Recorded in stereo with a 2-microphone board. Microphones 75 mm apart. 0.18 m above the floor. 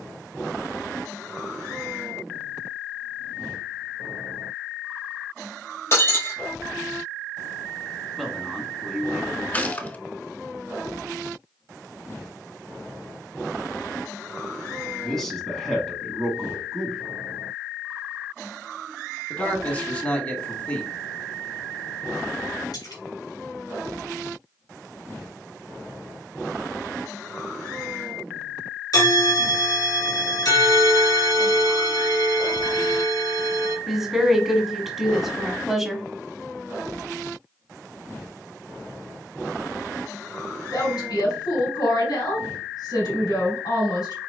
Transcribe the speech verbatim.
Well then on, will you wait? This is the head of Iroko Gubi. The darkness was not yet complete. It is very good of you to do this for my pleasure. Don't be a fool, Coronel, said Udo, almost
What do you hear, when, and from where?
5.9 s breaking glass: 35° left (ahead or behind), 3 m
8.2 s a man speaking: centre (ahead or behind), 1.3 m
9.5 s a gunshot: 20° left (ahead or behind), 0.7 m
15.0 s a man speaking: 5° left (ahead or behind), 1.4 m
19.3 s a man speaking: 15° left (ahead or behind), 1.0 m
22.7 s a splash: 60° left (ahead or behind), 2.5 m
28.9 s a bell: 55° left (ahead or behind), 1.8 m
33.9 s a woman speaking: 5° right (ahead or behind), 1.2 m
40.7 s a woman speaking: 65° left (ahead or behind), 3 m